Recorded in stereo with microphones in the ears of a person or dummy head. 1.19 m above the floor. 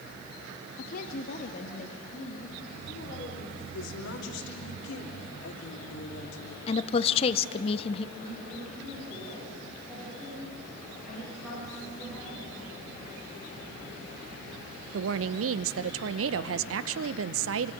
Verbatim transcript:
I can't do that again to make it clean. His Majesty begin. And a post-chase could meet him here. The warning means that a tornado has actually been sighted.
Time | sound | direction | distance
0.8 | a woman speaking | 50° left (ahead or behind) | 0.7 m
3.7 | a woman speaking | 70° left (ahead or behind) | 2 m
6.7 | a woman speaking | 30° left (ahead or behind) | 0.6 m
8.2 | a woman speaking | centre (ahead or behind) | 9.5 m
14.9 | a woman speaking | 70° right (ahead or behind) | 0.7 m